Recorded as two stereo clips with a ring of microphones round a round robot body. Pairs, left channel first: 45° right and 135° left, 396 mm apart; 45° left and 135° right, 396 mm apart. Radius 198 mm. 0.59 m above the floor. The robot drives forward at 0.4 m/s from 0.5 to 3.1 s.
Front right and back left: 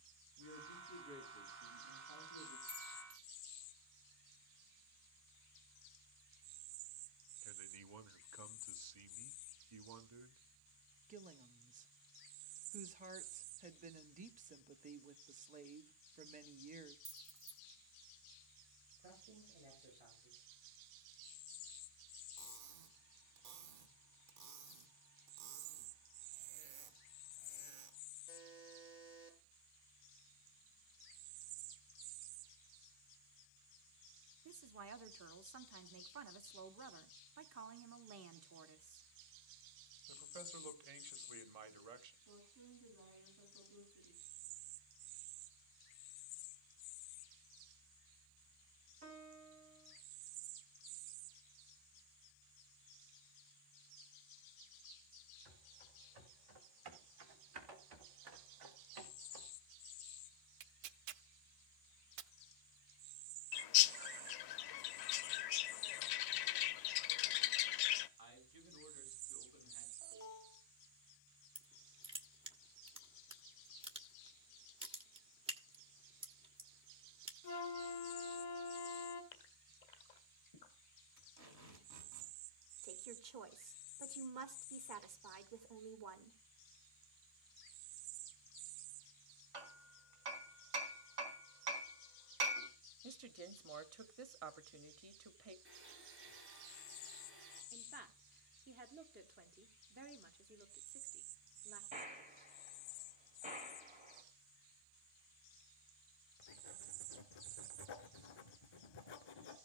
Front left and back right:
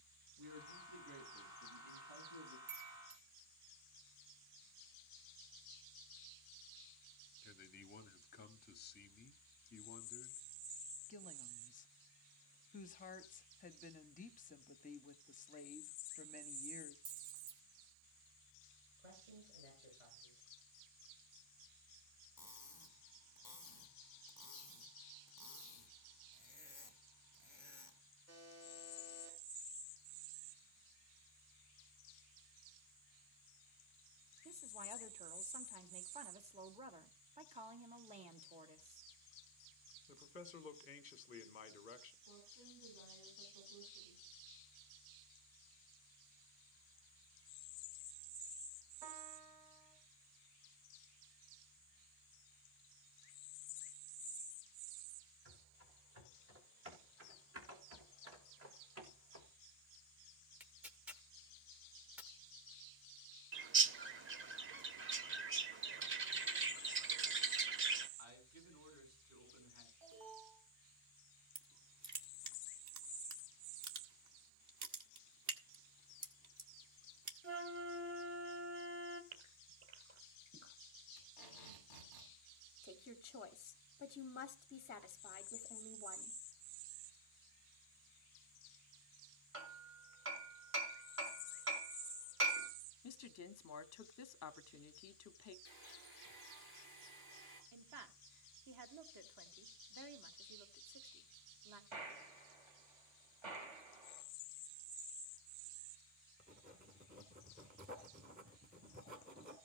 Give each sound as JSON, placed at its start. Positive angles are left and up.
{"t": 0.4, "sound": "a man speaking", "azimuth_deg": -170, "distance_m": 6.0}
{"t": 2.7, "sound": "a chime", "azimuth_deg": -165, "distance_m": 7.0}
{"t": 7.4, "sound": "a man speaking", "azimuth_deg": 100, "distance_m": 1.0}
{"t": 11.1, "sound": "a woman speaking", "azimuth_deg": 90, "distance_m": 0.6}
{"t": 17.1, "sound": "keys jangling", "azimuth_deg": -165, "distance_m": 3.0}
{"t": 19.0, "sound": "a man speaking", "azimuth_deg": -155, "distance_m": 8.5}
{"t": 22.4, "sound": "cutlery clinking", "azimuth_deg": 140, "distance_m": 2.0}
{"t": 28.3, "sound": "a buzzer", "azimuth_deg": -145, "distance_m": 4.5}
{"t": 34.5, "sound": "a woman speaking", "azimuth_deg": 160, "distance_m": 1.1}
{"t": 40.1, "sound": "a man speaking", "azimuth_deg": 100, "distance_m": 1.6}
{"t": 42.2, "sound": "a woman speaking", "azimuth_deg": -170, "distance_m": 6.0}
{"t": 49.0, "sound": "a piano", "azimuth_deg": -155, "distance_m": 4.5}
{"t": 55.5, "sound": "running footsteps", "azimuth_deg": 165, "distance_m": 4.5}
{"t": 60.6, "sound": "tearing paper", "azimuth_deg": 140, "distance_m": 0.8}
{"t": 63.5, "sound": "a bird", "azimuth_deg": -75, "distance_m": 0.6}
{"t": 68.2, "sound": "a man speaking", "azimuth_deg": 175, "distance_m": 5.5}
{"t": 70.0, "sound": "an alarm", "azimuth_deg": -160, "distance_m": 7.0}
{"t": 71.5, "sound": "crushing", "azimuth_deg": -155, "distance_m": 1.4}
{"t": 77.4, "sound": "a flute", "azimuth_deg": -75, "distance_m": 1.6}
{"t": 79.3, "sound": "a gasp", "azimuth_deg": -75, "distance_m": 2.5}
{"t": 81.2, "sound": "tape being pulled", "azimuth_deg": -165, "distance_m": 5.5}
{"t": 82.8, "sound": "a woman speaking", "azimuth_deg": 105, "distance_m": 1.1}
{"t": 89.5, "sound": "hammering", "azimuth_deg": 165, "distance_m": 4.0}
{"t": 93.0, "sound": "a woman speaking", "azimuth_deg": 85, "distance_m": 0.9}
{"t": 95.7, "sound": "a blender", "azimuth_deg": -160, "distance_m": 9.5}
{"t": 97.7, "sound": "a woman speaking", "azimuth_deg": -165, "distance_m": 1.5}
{"t": 101.9, "sound": "a gunshot", "azimuth_deg": -150, "distance_m": 3.5}
{"t": 106.4, "sound": "writing", "azimuth_deg": -65, "distance_m": 1.4}